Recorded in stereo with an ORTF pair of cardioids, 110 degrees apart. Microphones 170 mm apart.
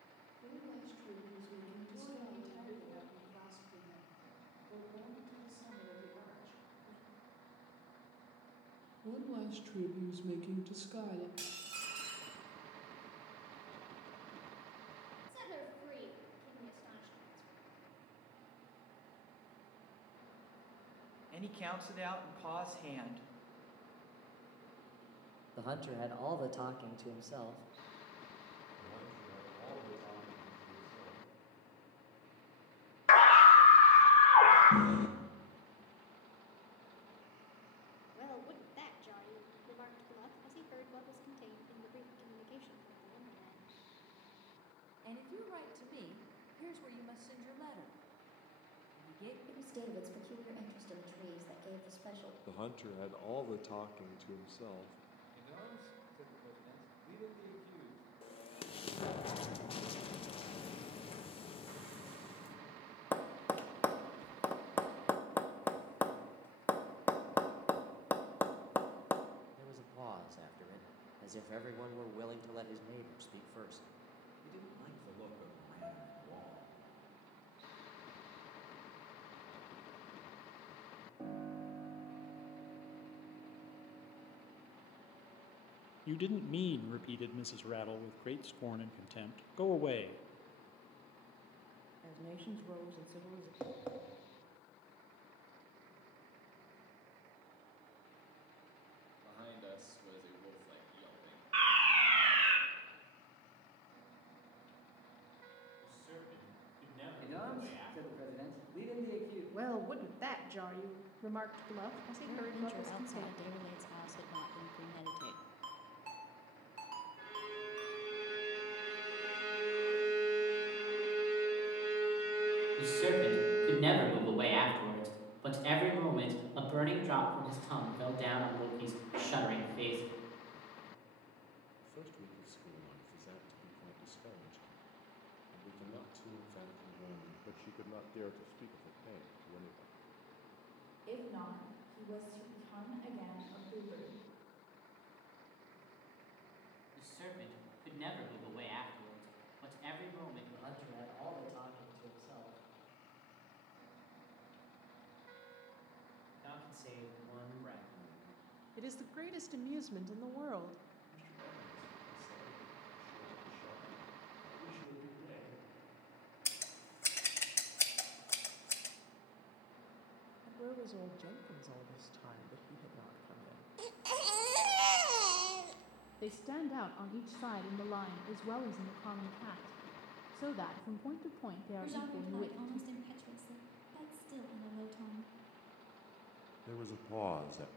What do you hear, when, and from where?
0.4 s a woman speaking: 60° right, 4 m; by 2.9 s 25° right, 3.5 m
1.9 s a woman speaking: 60° right, 5 m
9.0 s a woman speaking: 40° right, 1.7 m
11.4 s dishes clattering: 30° right, 5.5 m
15.3 s a woman speaking: 25° right, 3 m
21.3 s a man speaking: 10° right, 1.6 m
25.6 s a man speaking: 25° right, 1.3 m
28.8 s a man speaking: 10° right, 3 m
33.1 s a scream: 40° left, 0.8 m
38.1 s a woman speaking: 40° left, 1.2 m
45.0 s a woman speaking: 25° right, 1.3 m
49.5 s a woman speaking: 25° right, 2.5 m
52.5 s a man speaking: 35° left, 0.8 m
55.3 s a man speaking: 45° right, 1.7 m
58.2 s an explosion: 35° left, 0.7 m
63.1 s tapping: 10° left, 0.8 m
69.6 s a man speaking: 25° right, 1.1 m
74.4 s a man speaking: 50° right, 2.5 m
75.8 s a piano: 30° right, 2 m
81.2 s a piano: 20° right, 2 m
86.1 s a man speaking: 35° left, 0.5 m
92.0 s a woman speaking: 10° right, 1.3 m
93.6 s tapping: 5° right, 1.6 m
99.2 s a man speaking: 25° right, 2.5 m
101.5 s a fire alarm: 35° right, 2.5 m
105.8 s a man speaking: 40° right, 5 m
107.2 s a man speaking: 15° right, 2 m
109.5 s a woman speaking: 15° right, 1.4 m
112.3 s a woman speaking: 40° left, 0.8 m
114.3 s a ringtone: 55° right, 3.5 m
117.2 s a violin: 20° right, 3.5 m
122.8 s a man speaking: 40° right, 5 m
129.1 s hammering: 50° right, 3 m
131.8 s a man speaking: 35° left, 1.4 m
137.4 s a man speaking: 35° left, 0.6 m
141.1 s a woman speaking: 45° right, 4 m
146.9 s a man speaking: 15° right, 3.5 m
150.5 s a man speaking: 25° right, 5.5 m
156.4 s a man speaking: 55° right, 3.5 m
158.8 s a woman speaking: 20° right, 0.7 m
161.1 s a man speaking: 40° right, 4.5 m
166.4 s scissors: 15° left, 0.9 m
170.5 s a woman speaking: 25° right, 0.7 m
173.8 s a baby crying: 35° right, 0.6 m
176.2 s a woman speaking: 20° left, 0.5 m
181.8 s a woman speaking: 30° right, 1.8 m
186.7 s a man speaking: 15° left, 0.6 m